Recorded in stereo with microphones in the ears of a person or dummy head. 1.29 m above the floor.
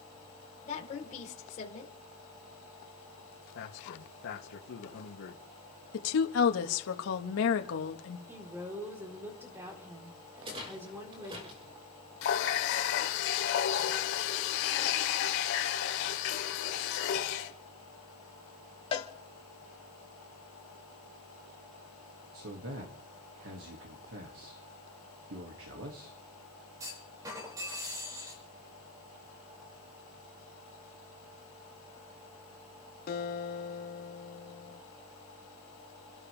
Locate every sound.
0.6 s a woman speaking: 40° left (ahead or behind), 4.5 m
3.5 s a man speaking: 75° left (ahead or behind), 2.5 m
5.9 s a woman speaking: 75° left (ahead or behind), 1.9 m
8.3 s a woman speaking: 15° right (ahead or behind), 4 m
10.4 s a rattle: 35° right (ahead or behind), 6 m
12.2 s a running tap: 75° left (ahead or behind), 3 m
18.9 s a cowbell: 35° left (ahead or behind), 1.5 m
22.3 s a man speaking: 70° right (ahead or behind), 2.5 m
26.8 s a clunk: 25° right (ahead or behind), 6.5 m
33.1 s a guitar: 50° left (ahead or behind), 1.4 m